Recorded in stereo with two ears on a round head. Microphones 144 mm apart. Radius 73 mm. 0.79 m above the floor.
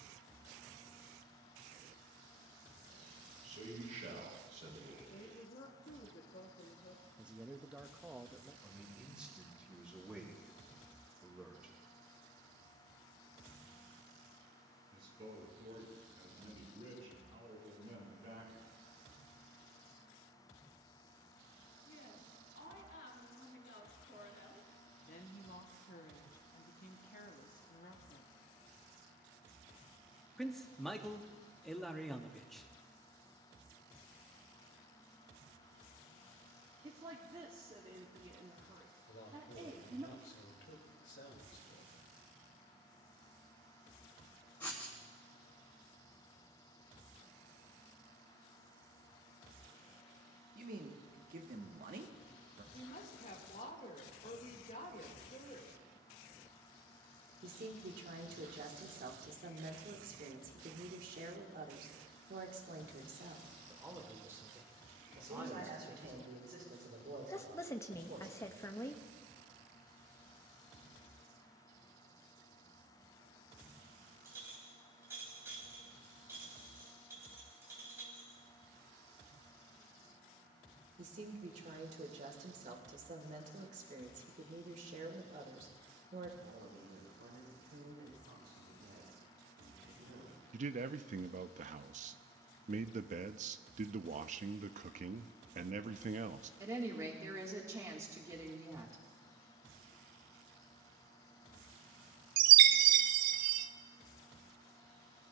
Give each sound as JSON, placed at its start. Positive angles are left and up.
{"t": 3.4, "sound": "a man speaking", "side_deg": -50, "distance_m": 6.0}
{"t": 5.1, "sound": "a woman speaking", "side_deg": 55, "distance_m": 1.5}
{"t": 7.2, "sound": "a man speaking", "side_deg": -5, "distance_m": 0.7}
{"t": 8.6, "sound": "a man speaking", "side_deg": -5, "distance_m": 3.0}
{"t": 14.9, "sound": "a man speaking", "side_deg": -35, "distance_m": 6.5}
{"t": 21.8, "sound": "a woman speaking", "side_deg": 80, "distance_m": 4.5}
{"t": 25.1, "sound": "a woman speaking", "side_deg": 50, "distance_m": 1.4}
{"t": 30.4, "sound": "a man speaking", "side_deg": 0, "distance_m": 1.1}
{"t": 36.8, "sound": "a woman speaking", "side_deg": -25, "distance_m": 1.4}
{"t": 39.1, "sound": "a man speaking", "side_deg": 80, "distance_m": 3.0}
{"t": 44.6, "sound": "writing", "side_deg": 10, "distance_m": 3.0}
{"t": 50.5, "sound": "a man speaking", "side_deg": -55, "distance_m": 1.6}
{"t": 52.7, "sound": "a woman speaking", "side_deg": 50, "distance_m": 2.5}
{"t": 57.4, "sound": "a woman speaking", "side_deg": -60, "distance_m": 2.0}
{"t": 63.7, "sound": "a man speaking", "side_deg": -15, "distance_m": 2.0}
{"t": 65.2, "sound": "a man speaking", "side_deg": -65, "distance_m": 6.0}
{"t": 67.3, "sound": "a woman speaking", "side_deg": 20, "distance_m": 0.8}
{"t": 74.2, "sound": "a clink", "side_deg": -15, "distance_m": 4.0}
{"t": 81.0, "sound": "a woman speaking", "side_deg": -45, "distance_m": 2.5}
{"t": 86.4, "sound": "a man speaking", "side_deg": -75, "distance_m": 3.0}
{"t": 90.5, "sound": "a man speaking", "side_deg": -45, "distance_m": 0.6}
{"t": 96.6, "sound": "a woman speaking", "side_deg": -20, "distance_m": 2.0}
{"t": 102.4, "sound": "a chime", "side_deg": -60, "distance_m": 0.7}